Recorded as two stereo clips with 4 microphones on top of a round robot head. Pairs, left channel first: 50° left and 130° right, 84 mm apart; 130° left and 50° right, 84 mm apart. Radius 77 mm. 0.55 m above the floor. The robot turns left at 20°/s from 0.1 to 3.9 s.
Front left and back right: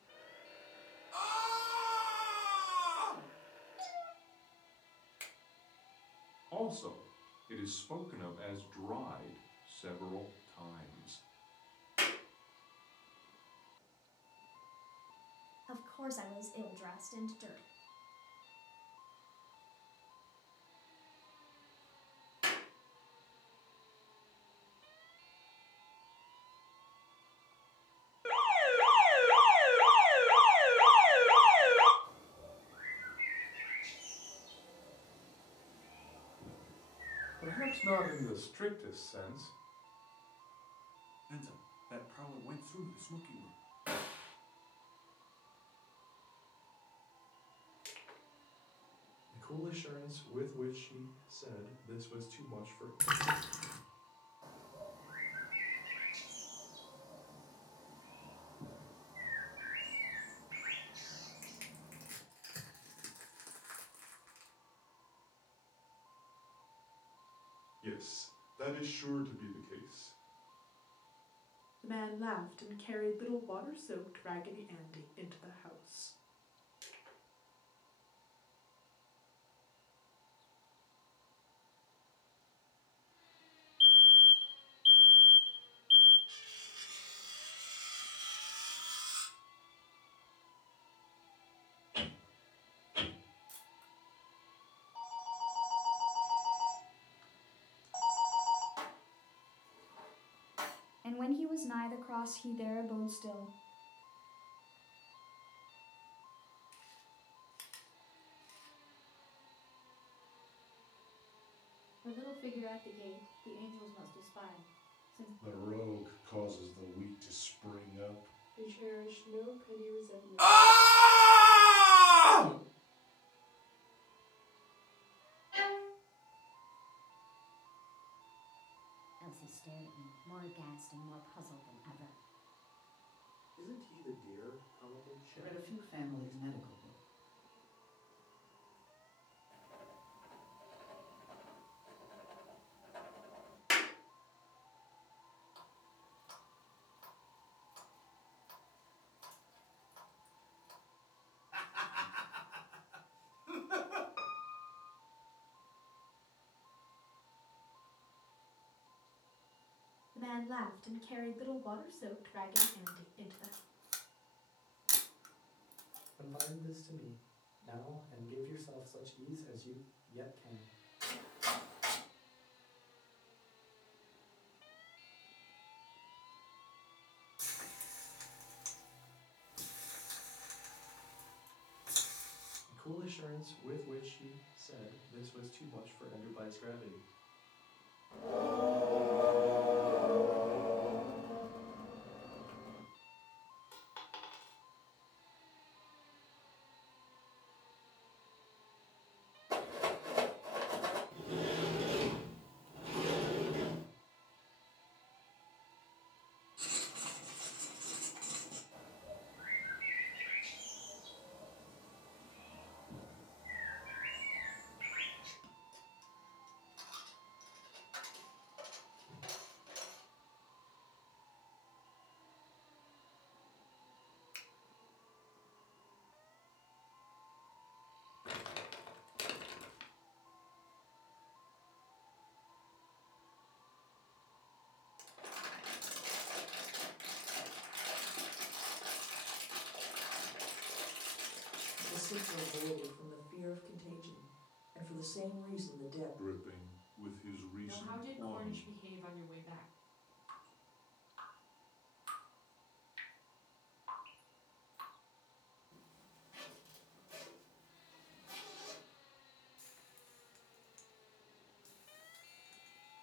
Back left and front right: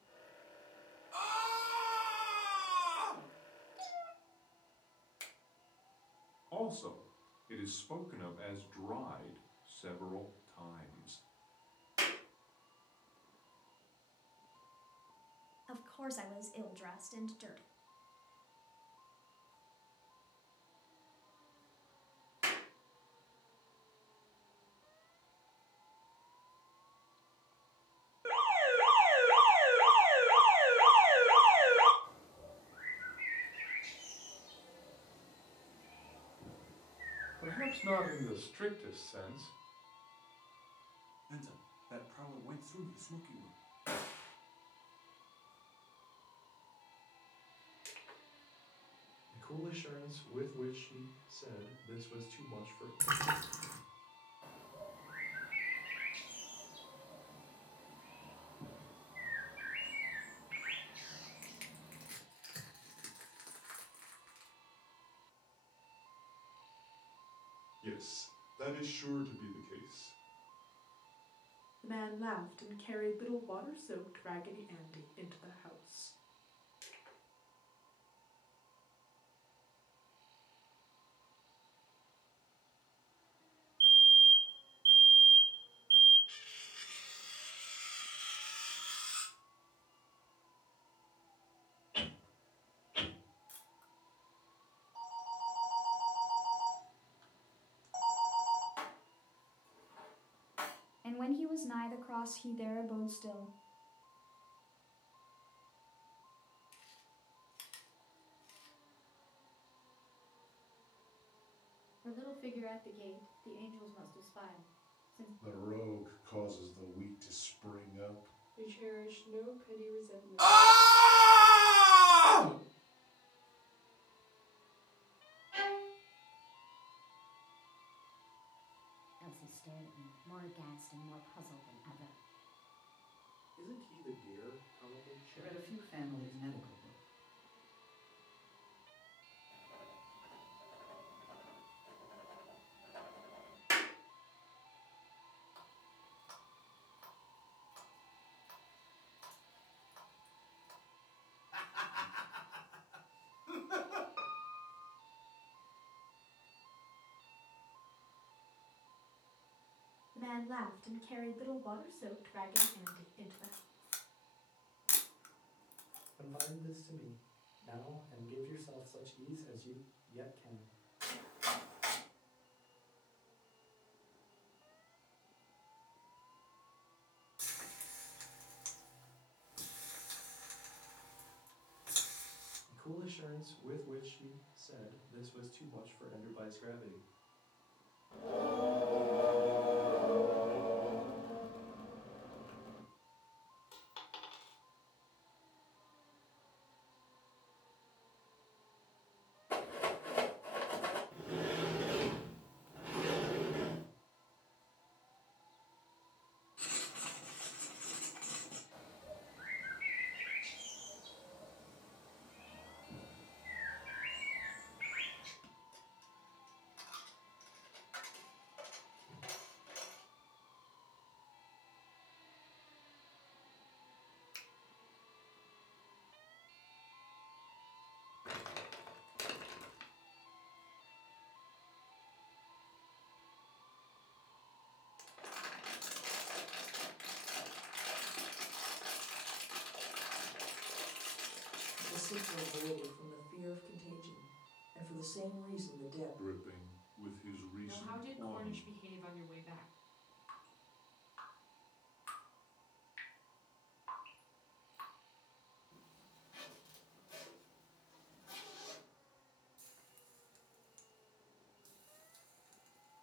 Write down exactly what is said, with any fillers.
Also, it is spoken of as dried several times. Of course I was ill-dressed and dirty. Perhaps not in the strictest sense. Venza, that prowler went through the smoking room. The cool assurance with which she said this was too much for her. Yes, that is sure to be the case. The man laughed and carried little water-soaked Raggedy Andy into the house. And when he was nigh the cross, he there abode still. The little figure at the gate, the angels must espy, since the rogue causes the weak to spring up. They cherish no petty resentment. Ah! Elsie stared at me, more aghast and more puzzled than ever. Isn't he the dear, probably? She read a few families' medical books. The man laughed and carried little water-soaked Raggedy Andy into the house. Confide this to me now, and give yourself such ease as you yet can. The cool assurance with which she said this was too much for Enderby's gravity. The sick were avoided from the fear of contagion, and for the same reason the dead. Dripping with his recent. Now, how did Cornish behave on your way back?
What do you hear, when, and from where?
1.1 s a scream: 90° right, 1.4 m; by 3.3 s 135° right, 1.4 m
3.8 s a cat meowing: 90° right, 0.6 m
5.2 s a finger snap: 165° left, 0.9 m
6.5 s a man speaking: 170° left, 0.9 m
12.0 s a clap: 75° right, 1.4 m
15.7 s a woman speaking: 135° right, 0.7 m
22.4 s a clap: 110° right, 1.7 m
28.2 s an alarm: 25° right, 0.6 m
32.0 s a bird: straight behind, 0.9 m
37.4 s a man speaking: 25° left, 0.9 m
41.3 s a man speaking: 70° right, 0.9 m
43.9 s a gunshot: 170° left, 0.5 m
47.9 s crushing: 110° left, 1.1 m
49.3 s a man speaking: 165° right, 1.4 m
53.0 s a splash: 55° right, 0.5 m
54.4 s a bird: 115° right, 0.6 m
61.4 s crushing: 115° right, 1.2 m
67.8 s a man speaking: 55° right, 1.5 m
71.8 s a woman speaking: 90° left, 0.8 m
76.8 s crushing: 170° right, 1.1 m
83.8 s a fire alarm: 45° right, 1.9 m
86.3 s cutlery clinking: 150° right, 0.5 m
91.9 s a whoosh: 160° right, 1.5 m
93.5 s a camera shutter: 160° right, 0.7 m
95.0 s a phone ringing: 20° right, 1.1 m
98.8 s dishes clattering: 165° right, 0.8 m
101.0 s a woman speaking: straight behind, 0.7 m
106.7 s chewing: 115° left, 0.5 m
112.0 s a woman speaking: 75° left, 0.8 m
115.4 s a man speaking: 165° left, 1.3 m
118.6 s a woman speaking: 110° right, 1.4 m
120.4 s a scream: 70° right, 1.0 m
125.5 s a violin: 115° right, 1.8 m
129.2 s a woman speaking: 175° left, 0.7 m
133.6 s a man speaking: 70° left, 0.9 m
135.3 s a man speaking: 125° right, 1.3 m
139.5 s writing: 35° right, 1.6 m
143.7 s a clap: 45° right, 0.9 m
145.6 s a running tap: 115° right, 1.4 m
151.5 s laughter: 170° left, 1.2 m
154.2 s a piano: straight ahead, 0.7 m
160.2 s a woman speaking: 110° right, 1.9 m
162.6 s a camera shutter: 170° right, 0.5 m
166.2 s a man speaking: 105° right, 1.7 m
171.0 s chopping: 105° right, 1.7 m
177.4 s frying: 110° right, 1.6 m
182.7 s a man speaking: 55° right, 1.3 m
188.1 s singing: 105° left, 0.6 m
193.7 s a dropped coin: 120° left, 0.5 m
199.5 s a rattle: 165° right, 1.0 m
201.1 s a sliding door: 125° right, 0.5 m
206.6 s writing: 155° right, 0.7 m
208.7 s a bird: 145° right, 1.1 m
215.4 s a dropped coin: 165° right, 1.1 m
219.1 s a whoosh: 160° right, 1.1 m
224.3 s a finger snap: 110° left, 0.8 m
228.2 s crumpling: 75° left, 0.5 m
235.0 s crumpling: 150° right, 1.0 m
241.9 s a woman speaking: 95° right, 1.7 m
246.2 s a man speaking: 90° left, 0.7 m
247.7 s a woman speaking: 125° right, 1.8 m
250.3 s dripping: 165° right, 0.7 m
255.7 s a zipper: 175° left, 1.0 m
259.6 s frying: 30° right, 0.7 m